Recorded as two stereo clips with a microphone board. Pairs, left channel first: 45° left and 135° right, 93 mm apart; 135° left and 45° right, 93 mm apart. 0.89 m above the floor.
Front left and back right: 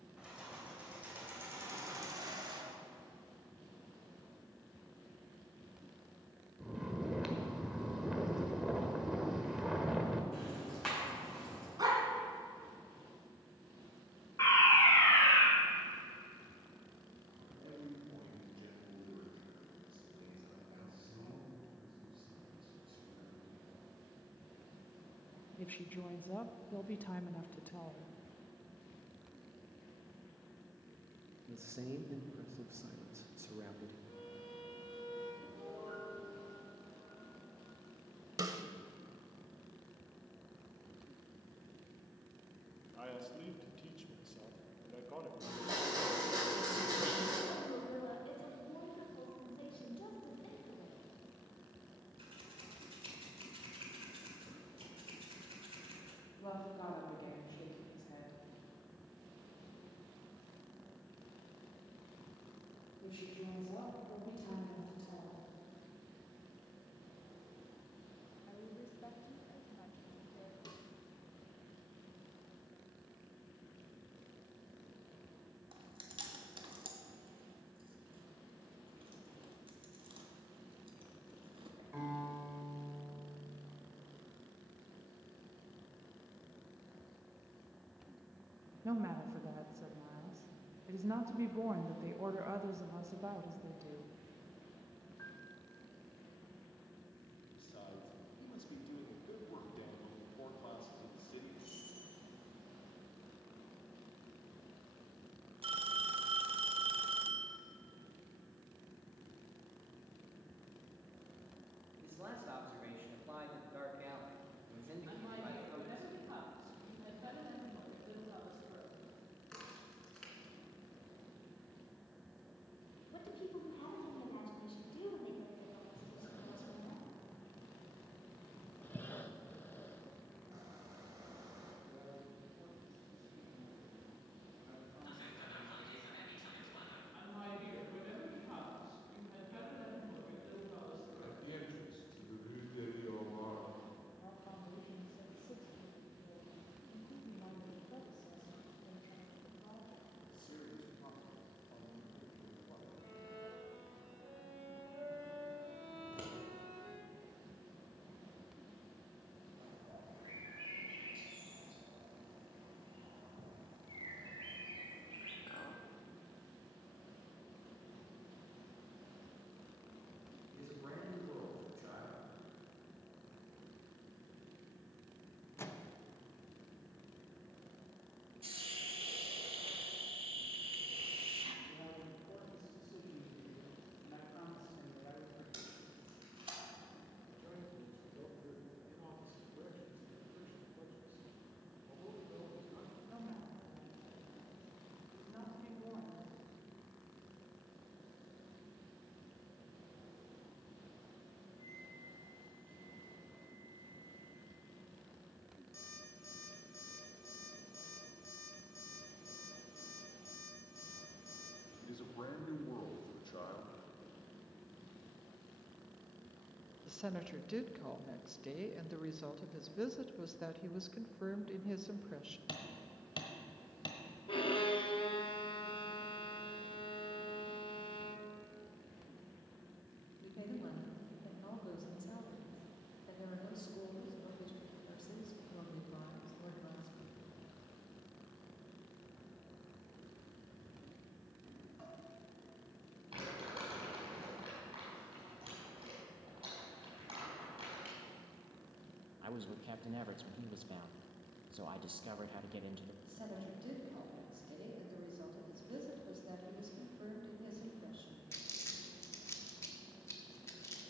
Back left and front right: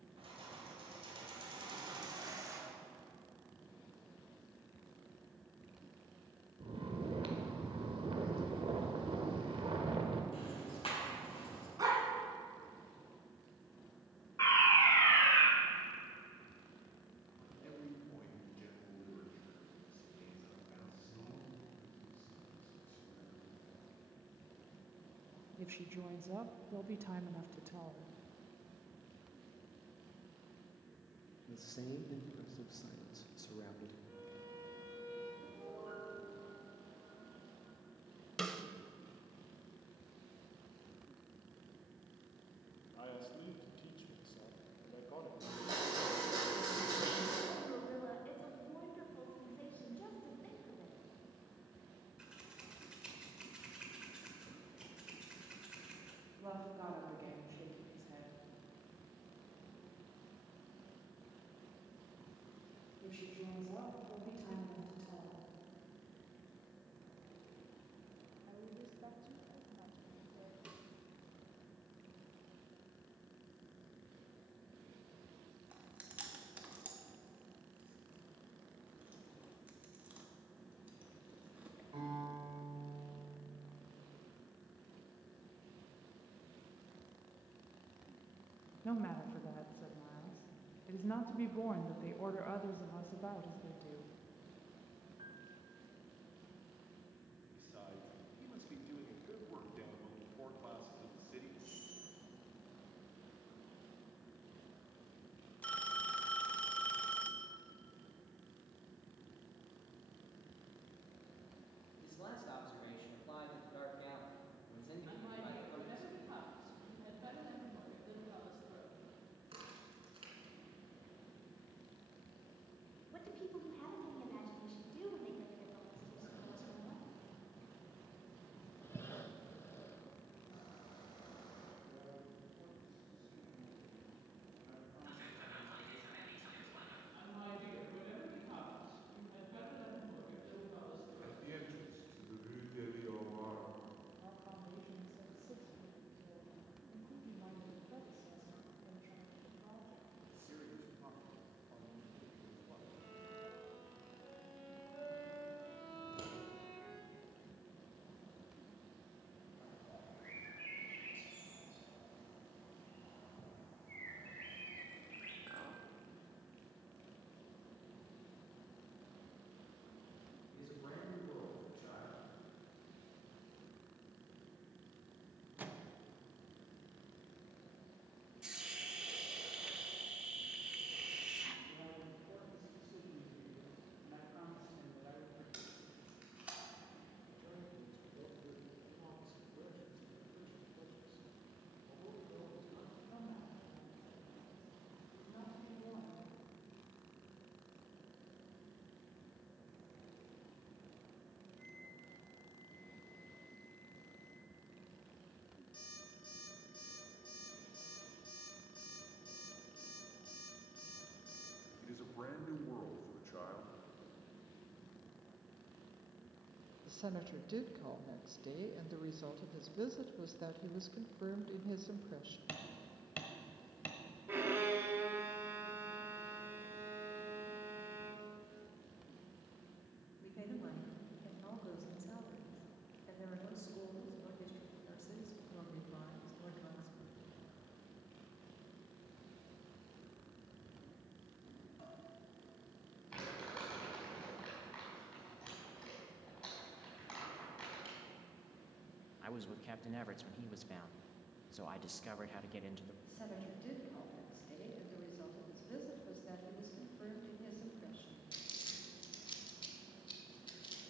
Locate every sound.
0.2 s keys jangling: 55° right, 3.5 m; by 2.8 s 110° right, 1.5 m
6.6 s snoring: 50° right, 1.3 m
10.3 s ticking: 130° left, 5.5 m
11.8 s a dog barking: 90° right, 2.5 m
14.4 s a fire alarm: 90° left, 2.5 m
17.4 s a man speaking: 150° right, 3 m
20.8 s a man speaking: 150° right, 5 m
25.6 s a woman speaking: 5° right, 0.6 m
31.5 s a man speaking: 170° left, 1.0 m
34.1 s a violin: 20° left, 1.9 m
35.4 s a piano: 120° right, 3.5 m
38.4 s a snare drum: 140° right, 0.8 m
42.9 s a man speaking: 140° left, 1.3 m
45.4 s a blender: 90° right, 5 m
47.5 s a woman speaking: 65° left, 2 m
52.2 s scissors: 125° right, 2 m
56.4 s a woman speaking: 10° left, 2.5 m
63.0 s a woman speaking: 55° left, 2.5 m
68.5 s a woman speaking: 15° right, 1.2 m
70.7 s a snare drum: 30° left, 1.0 m
75.7 s chewing: 115° right, 1.3 m
81.9 s a guitar: 70° right, 4 m
88.8 s a woman speaking: 170° right, 0.8 m
95.2 s a piano: 15° right, 1.0 m
97.5 s a man speaking: 25° left, 1.5 m
101.6 s keys jangling: 55° left, 2.5 m
105.6 s a phone ringing: 150° right, 0.6 m
112.0 s a man speaking: 160° left, 1.9 m
115.0 s a woman speaking: 90° right, 3 m
119.4 s a crack: 40° right, 3 m
123.1 s a woman speaking: 55° left, 2.5 m
126.0 s breathing: 95° left, 0.7 m
130.5 s a squeak: 170° left, 2.5 m
131.8 s a man speaking: 85° right, 4 m
135.0 s whispering: 15° left, 2.5 m
137.1 s a woman speaking: 65° right, 5.5 m
141.2 s a man speaking: 15° left, 2.5 m
144.2 s a woman speaking: 10° left, 1.3 m
150.3 s a man speaking: 20° left, 2.5 m
153.0 s a violin: 135° right, 3.5 m
156.0 s scissors: 65° right, 2.5 m
159.6 s a bird: 155° right, 2 m
165.5 s a clink: 10° left, 1.1 m
170.5 s a man speaking: 165° left, 3.5 m
175.6 s a microwave: 10° left, 0.6 m
178.4 s a hiss: 125° right, 1.0 m
181.7 s a man speaking: straight ahead, 2 m
185.5 s tape being pulled: 120° right, 2.5 m
187.3 s a man speaking: 65° right, 2.5 m
193.1 s a woman speaking: 145° left, 2.5 m
201.6 s a flute: 50° left, 2 m
205.7 s an alarm clock: 105° left, 3.5 m
211.8 s a man speaking: 75° left, 1.2 m
216.9 s a woman speaking: 55° right, 0.6 m
222.5 s hammering: 65° left, 1.2 m
224.3 s a violin: 20° left, 0.7 m
230.2 s a woman speaking: 75° left, 1.7 m
237.0 s tapping: 60° right, 4 m
241.8 s dishes clattering: 145° left, 4.5 m
243.1 s crumpling: 145° right, 5 m
247.8 s a camera shutter: 65° right, 4.5 m
249.2 s a man speaking: 135° right, 0.7 m
253.0 s a woman speaking: 150° right, 2 m
258.3 s crumpling: 105° left, 1.3 m